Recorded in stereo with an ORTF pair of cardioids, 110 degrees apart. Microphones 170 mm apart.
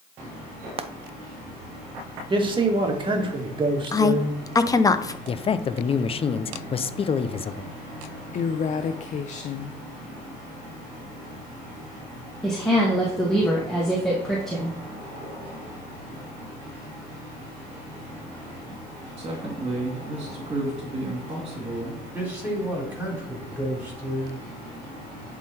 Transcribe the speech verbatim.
Just see what a country it goes through. I, I cannot. The effect of the new machines was speedily visible. Eradication. His hand left the lever as if it pricked him. Secondly, this has proved to be impossible. Just see what a country goes through.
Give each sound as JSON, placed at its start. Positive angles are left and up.
{"t": 0.8, "sound": "frying", "azimuth_deg": -35, "distance_m": 0.5}
{"t": 2.3, "sound": "a man speaking", "azimuth_deg": -25, "distance_m": 1.8}
{"t": 3.9, "sound": "a woman speaking", "azimuth_deg": 20, "distance_m": 0.7}
{"t": 5.3, "sound": "a man speaking", "azimuth_deg": 35, "distance_m": 0.6}
{"t": 8.3, "sound": "a woman speaking", "azimuth_deg": 40, "distance_m": 0.6}
{"t": 12.4, "sound": "a woman speaking", "azimuth_deg": 0, "distance_m": 1.8}
{"t": 19.2, "sound": "a man speaking", "azimuth_deg": -30, "distance_m": 2.5}
{"t": 22.1, "sound": "a man speaking", "azimuth_deg": -10, "distance_m": 4.0}